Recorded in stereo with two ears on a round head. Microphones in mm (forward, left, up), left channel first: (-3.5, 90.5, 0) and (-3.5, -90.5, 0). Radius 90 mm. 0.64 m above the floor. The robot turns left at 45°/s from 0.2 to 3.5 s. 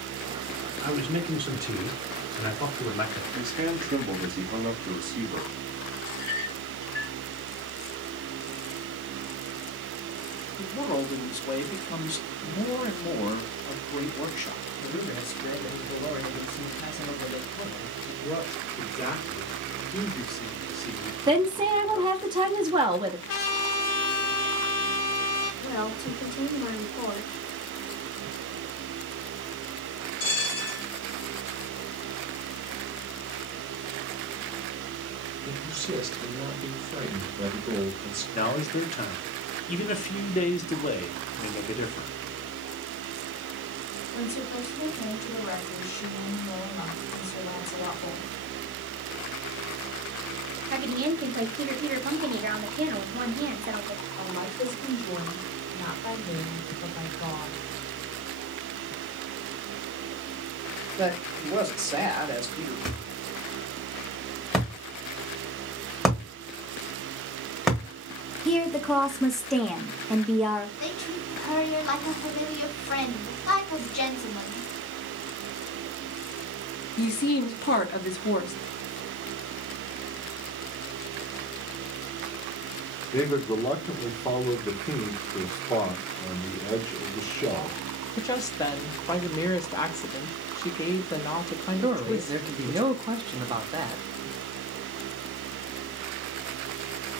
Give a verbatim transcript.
I was making some tea, and I thought you would like it. His hand trembled as he hung up the receiver. The world, in this way, becomes more and more a great workshop. The rumor spread that the Lord had been seen passing over the corner to grow. Exactly. Who you see the seed? Then Santa will have the time as well with it. Well, to continue my report. They persist in not being frightened by the gold. Now is their time. Even a few days delay may make a difference. When Sir Percival came to the rectory, she knew no enough, and Sir Lancelot both. Raggedy Ann can play Peter Peter Pumpkin Eater on the piano with one hand, said Uncle. A life has been joined, not by man, but by God. But he wasn't sad, as Peter. Here the cross must stand, and be our... They treat the courier like a familiar friend, like a gentleman. He seems part of his horse. David reluctantly followed the pink to a spot on the edge of the shelf. But just then, by the merest accident, she gave the knot a kind of twist. There can be no question about that.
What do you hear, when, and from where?
0.8 s a man speaking: 125° right, 2 m; by 3.2 s 125° left, 2 m
3.4 s a man speaking: 45° right (ahead or behind), 1.3 m; by 5.5 s 40° right (ahead or behind), 1.3 m
6.0 s a clink: 70° left (ahead or behind), 3.5 m
10.6 s a man speaking: 35° left (ahead or behind), 1.1 m
14.8 s a man speaking: 45° left (ahead or behind), 3 m
18.2 s a man speaking: 45° left (ahead or behind), 1.8 m
21.3 s a woman speaking: 20° right (ahead or behind), 0.5 m
23.3 s a trumpet: 65° left (ahead or behind), 3.5 m
25.6 s a woman speaking: 60° left (ahead or behind), 3.5 m
30.2 s a bell: 75° left (ahead or behind), 1.9 m
35.5 s a man speaking: 25° right (ahead or behind), 1.7 m
38.3 s a man speaking: 35° left (ahead or behind), 0.8 m
44.1 s a woman speaking: 60° left (ahead or behind), 3 m
50.7 s a woman speaking: 45° right (ahead or behind), 0.9 m
54.2 s a woman speaking: 60° left (ahead or behind), 3.5 m
61.0 s a man speaking: 20° right (ahead or behind), 1.7 m
62.9 s a thud: centre (ahead or behind), 1.4 m
68.5 s a woman speaking: centre (ahead or behind), 0.9 m
70.8 s a woman speaking: 75° left (ahead or behind), 3 m
77.0 s a woman speaking: 50° left (ahead or behind), 1.0 m
83.1 s a man speaking: 15° left (ahead or behind), 1.0 m
88.2 s a woman speaking: 15° left (ahead or behind), 0.6 m
91.8 s a man speaking: 20° right (ahead or behind), 0.7 m